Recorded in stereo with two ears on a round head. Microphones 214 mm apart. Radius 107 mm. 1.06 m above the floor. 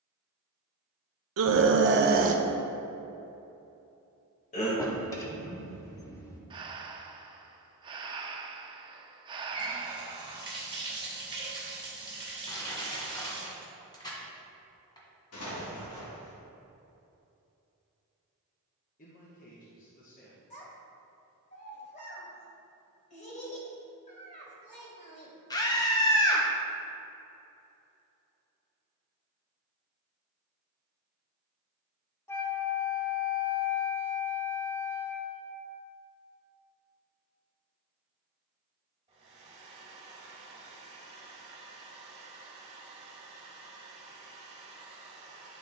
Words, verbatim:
Ugh. Ugh. In my cage is the Stanley. Wait, mommy. Ah!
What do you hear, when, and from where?
1.4 s a scream: 65° right (ahead or behind), 0.9 m; by 4.7 s 35° left (ahead or behind), 1.3 m
4.8 s a drawer: 15° left (ahead or behind), 0.9 m
6.5 s breathing: 20° right (ahead or behind), 0.5 m
9.5 s a running tap: 20° right (ahead or behind), 1.8 m
12.5 s crushing: 20° left (ahead or behind), 1.7 m
15.3 s an explosion: 65° left (ahead or behind), 1.9 m
19.0 s a man speaking: 35° left (ahead or behind), 1.0 m
20.5 s a child speaking: 35° left (ahead or behind), 2.5 m
25.5 s a scream: 15° left (ahead or behind), 0.7 m
32.3 s a flute: 10° left (ahead or behind), 0.6 m
39.1 s a hair dryer: 25° right (ahead or behind), 1.3 m